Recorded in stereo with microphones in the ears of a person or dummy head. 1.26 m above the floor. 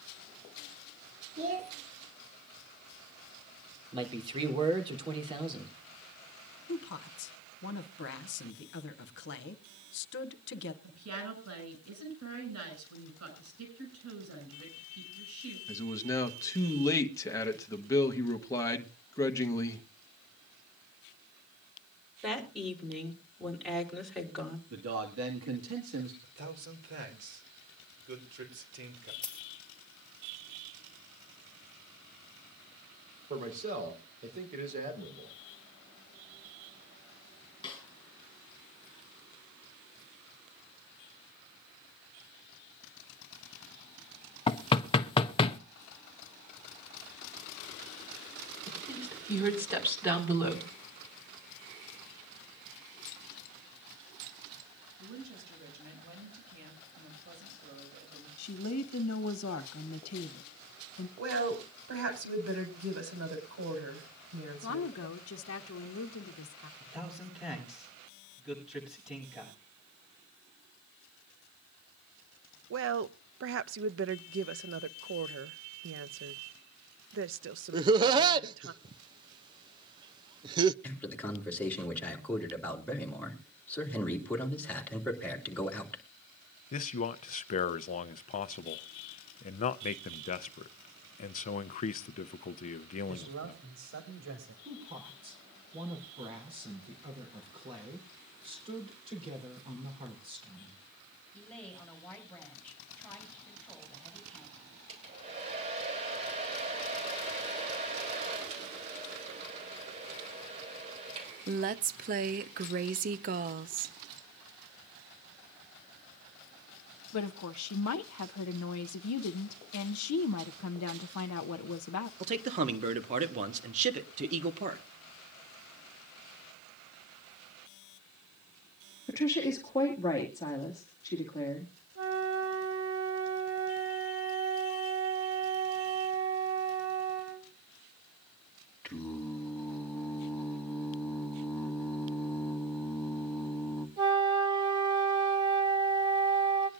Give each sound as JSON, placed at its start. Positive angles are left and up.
{"t": 1.4, "sound": "a child speaking", "side_deg": -45, "distance_m": 2.5}
{"t": 3.9, "sound": "a man speaking", "side_deg": -30, "distance_m": 3.0}
{"t": 6.7, "sound": "a woman speaking", "side_deg": 60, "distance_m": 1.4}
{"t": 10.8, "sound": "a woman speaking", "side_deg": -85, "distance_m": 7.0}
{"t": 15.7, "sound": "a man speaking", "side_deg": 15, "distance_m": 1.3}
{"t": 22.2, "sound": "a woman speaking", "side_deg": 0, "distance_m": 3.5}
{"t": 24.7, "sound": "a man speaking", "side_deg": -85, "distance_m": 2.0}
{"t": 26.2, "sound": "a man speaking", "side_deg": -65, "distance_m": 3.5}
{"t": 29.2, "sound": "a dropped coin", "side_deg": 0, "distance_m": 2.5}
{"t": 33.3, "sound": "a man speaking", "side_deg": -45, "distance_m": 4.5}
{"t": 37.6, "sound": "a snare drum", "side_deg": 20, "distance_m": 4.0}
{"t": 44.5, "sound": "knocking", "side_deg": 25, "distance_m": 0.7}
{"t": 48.7, "sound": "a woman speaking", "side_deg": -15, "distance_m": 4.5}
{"t": 55.0, "sound": "a woman speaking", "side_deg": -55, "distance_m": 7.5}
{"t": 58.4, "sound": "a woman speaking", "side_deg": 90, "distance_m": 1.2}
{"t": 61.2, "sound": "a woman speaking", "side_deg": -90, "distance_m": 5.0}
{"t": 64.6, "sound": "a woman speaking", "side_deg": 65, "distance_m": 1.0}
{"t": 66.8, "sound": "a man speaking", "side_deg": -5, "distance_m": 8.5}
{"t": 72.7, "sound": "a woman speaking", "side_deg": -60, "distance_m": 0.6}
{"t": 77.7, "sound": "laughter", "side_deg": -25, "distance_m": 0.5}
{"t": 80.8, "sound": "a man speaking", "side_deg": 10, "distance_m": 3.0}
{"t": 86.7, "sound": "a man speaking", "side_deg": 40, "distance_m": 0.5}
{"t": 93.1, "sound": "a man speaking", "side_deg": -75, "distance_m": 2.0}
{"t": 94.7, "sound": "a woman speaking", "side_deg": -35, "distance_m": 3.5}
{"t": 101.3, "sound": "a woman speaking", "side_deg": 10, "distance_m": 6.5}
{"t": 104.9, "sound": "a hair dryer", "side_deg": -35, "distance_m": 3.5}
{"t": 111.5, "sound": "a woman speaking", "side_deg": -40, "distance_m": 0.6}
{"t": 117.1, "sound": "a woman speaking", "side_deg": 85, "distance_m": 0.5}
{"t": 122.2, "sound": "a man speaking", "side_deg": -40, "distance_m": 1.4}
{"t": 129.1, "sound": "a woman speaking", "side_deg": 20, "distance_m": 1.9}
{"t": 131.9, "sound": "a flute", "side_deg": -75, "distance_m": 5.0}
{"t": 138.8, "sound": "singing", "side_deg": 5, "distance_m": 2.5}
{"t": 144.0, "sound": "a flute", "side_deg": -25, "distance_m": 3.5}